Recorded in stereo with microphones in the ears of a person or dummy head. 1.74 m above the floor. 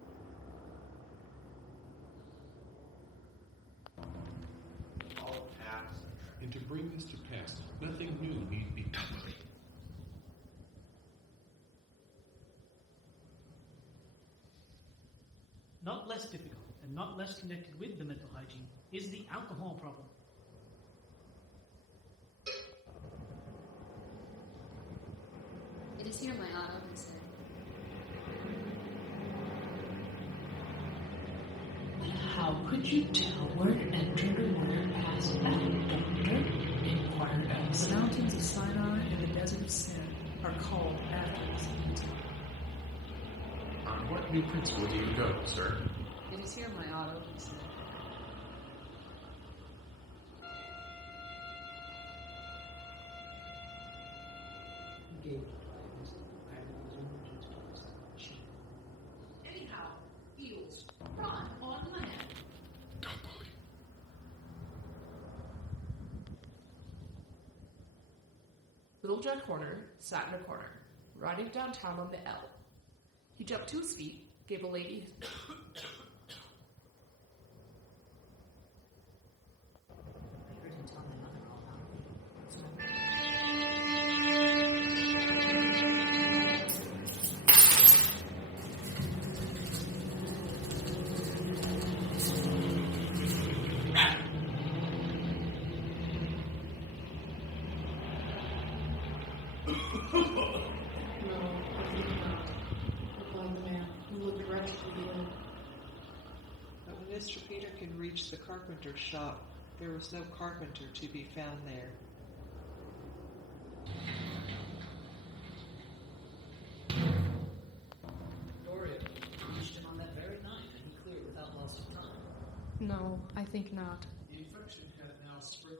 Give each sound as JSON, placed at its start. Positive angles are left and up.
{"t": 5.0, "sound": "a man speaking", "side_deg": 0, "distance_m": 4.0}
{"t": 6.4, "sound": "a man speaking", "side_deg": -40, "distance_m": 1.5}
{"t": 8.9, "sound": "whispering", "side_deg": -5, "distance_m": 1.9}
{"t": 15.8, "sound": "a man speaking", "side_deg": 0, "distance_m": 1.2}
{"t": 22.5, "sound": "a cowbell", "side_deg": -35, "distance_m": 2.0}
{"t": 26.0, "sound": "a woman speaking", "side_deg": 65, "distance_m": 1.2}
{"t": 32.0, "sound": "a woman speaking", "side_deg": 30, "distance_m": 2.0}
{"t": 37.8, "sound": "a woman speaking", "side_deg": 65, "distance_m": 1.0}
{"t": 43.9, "sound": "a man speaking", "side_deg": -20, "distance_m": 1.7}
{"t": 46.3, "sound": "a woman speaking", "side_deg": -10, "distance_m": 1.2}
{"t": 50.4, "sound": "a violin", "side_deg": 20, "distance_m": 1.5}
{"t": 55.1, "sound": "a man speaking", "side_deg": 5, "distance_m": 5.5}
{"t": 59.4, "sound": "a woman speaking", "side_deg": -45, "distance_m": 3.5}
{"t": 63.0, "sound": "whispering", "side_deg": 5, "distance_m": 0.9}
{"t": 69.0, "sound": "a woman speaking", "side_deg": -45, "distance_m": 0.7}
{"t": 75.2, "sound": "a cough", "side_deg": 0, "distance_m": 2.0}
{"t": 80.5, "sound": "a man speaking", "side_deg": 60, "distance_m": 1.6}
{"t": 82.8, "sound": "a violin", "side_deg": -35, "distance_m": 1.4}
{"t": 86.7, "sound": "a dropped coin", "side_deg": -30, "distance_m": 2.0}
{"t": 88.6, "sound": "writing", "side_deg": -50, "distance_m": 2.5}
{"t": 93.9, "sound": "a dog barking", "side_deg": -15, "distance_m": 1.5}
{"t": 99.7, "sound": "a cough", "side_deg": -20, "distance_m": 5.0}
{"t": 101.2, "sound": "a woman speaking", "side_deg": -25, "distance_m": 3.5}
{"t": 106.9, "sound": "a woman speaking", "side_deg": 15, "distance_m": 1.1}
{"t": 113.9, "sound": "a sliding door", "side_deg": -30, "distance_m": 0.7}
{"t": 118.6, "sound": "a man speaking", "side_deg": -30, "distance_m": 2.0}
{"t": 122.8, "sound": "a woman speaking", "side_deg": 45, "distance_m": 0.6}
{"t": 124.3, "sound": "a man speaking", "side_deg": -50, "distance_m": 4.0}